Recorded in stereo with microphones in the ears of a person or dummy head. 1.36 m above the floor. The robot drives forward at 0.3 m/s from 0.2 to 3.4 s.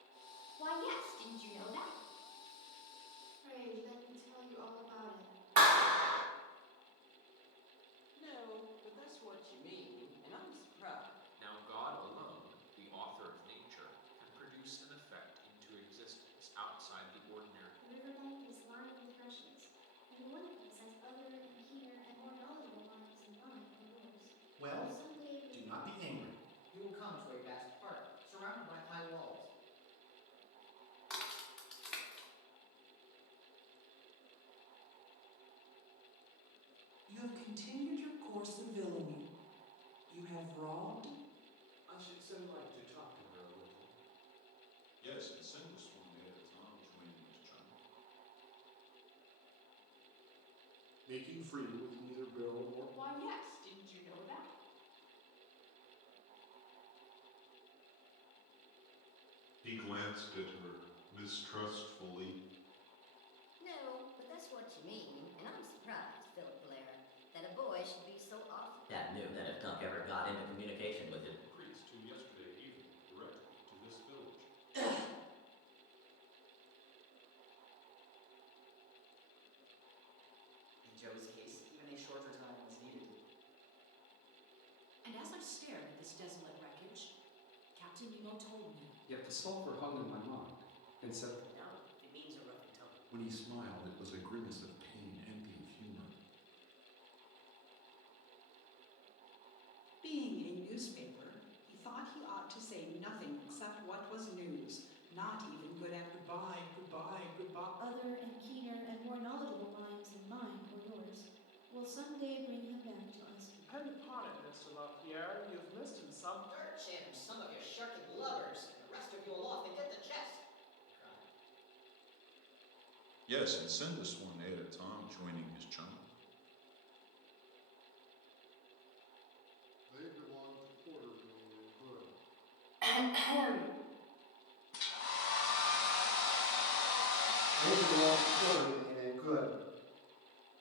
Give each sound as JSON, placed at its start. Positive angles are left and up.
{"t": 0.6, "sound": "a woman speaking", "side_deg": 30, "distance_m": 0.9}
{"t": 3.4, "sound": "a woman speaking", "side_deg": -80, "distance_m": 1.5}
{"t": 5.6, "sound": "a clap", "side_deg": -45, "distance_m": 0.8}
{"t": 8.2, "sound": "a woman speaking", "side_deg": 20, "distance_m": 0.7}
{"t": 11.4, "sound": "a man speaking", "side_deg": -70, "distance_m": 0.7}
{"t": 17.8, "sound": "a woman speaking", "side_deg": -40, "distance_m": 1.3}
{"t": 21.0, "sound": "a woman speaking", "side_deg": 25, "distance_m": 1.6}
{"t": 24.6, "sound": "a man speaking", "side_deg": -70, "distance_m": 1.5}
{"t": 26.7, "sound": "a man speaking", "side_deg": 0, "distance_m": 1.8}
{"t": 31.1, "sound": "a crack", "side_deg": -5, "distance_m": 0.5}
{"t": 37.1, "sound": "a woman speaking", "side_deg": -85, "distance_m": 1.4}
{"t": 41.9, "sound": "a man speaking", "side_deg": -70, "distance_m": 0.9}
{"t": 45.0, "sound": "a man speaking", "side_deg": 45, "distance_m": 1.4}
{"t": 51.1, "sound": "a man speaking", "side_deg": -70, "distance_m": 0.9}
{"t": 52.9, "sound": "a woman speaking", "side_deg": 30, "distance_m": 1.3}
{"t": 59.6, "sound": "a man speaking", "side_deg": -15, "distance_m": 1.7}
{"t": 63.6, "sound": "a woman speaking", "side_deg": 45, "distance_m": 0.8}
{"t": 68.9, "sound": "a man speaking", "side_deg": 60, "distance_m": 1.9}
{"t": 71.4, "sound": "a man speaking", "side_deg": 55, "distance_m": 1.5}
{"t": 74.7, "sound": "a gasp", "side_deg": -70, "distance_m": 1.0}
{"t": 80.8, "sound": "a man speaking", "side_deg": -70, "distance_m": 1.0}
{"t": 85.0, "sound": "a woman speaking", "side_deg": -60, "distance_m": 0.7}
{"t": 89.1, "sound": "a man speaking", "side_deg": 70, "distance_m": 1.5}
{"t": 91.4, "sound": "a man speaking", "side_deg": -65, "distance_m": 1.0}
{"t": 93.1, "sound": "a man speaking", "side_deg": -65, "distance_m": 0.7}
{"t": 100.0, "sound": "a woman speaking", "side_deg": 25, "distance_m": 0.8}
{"t": 106.1, "sound": "a man speaking", "side_deg": -65, "distance_m": 0.9}
{"t": 107.8, "sound": "a woman speaking", "side_deg": -45, "distance_m": 0.7}
{"t": 113.6, "sound": "a woman speaking", "side_deg": 5, "distance_m": 0.8}
{"t": 116.5, "sound": "a man speaking", "side_deg": 30, "distance_m": 2.0}
{"t": 123.3, "sound": "a man speaking", "side_deg": -50, "distance_m": 0.6}
{"t": 129.9, "sound": "a man speaking", "side_deg": -40, "distance_m": 0.8}
{"t": 132.8, "sound": "throat clearing", "side_deg": -60, "distance_m": 0.7}
{"t": 134.7, "sound": "a hair dryer", "side_deg": 50, "distance_m": 0.9}
{"t": 137.6, "sound": "a man speaking", "side_deg": -65, "distance_m": 1.5}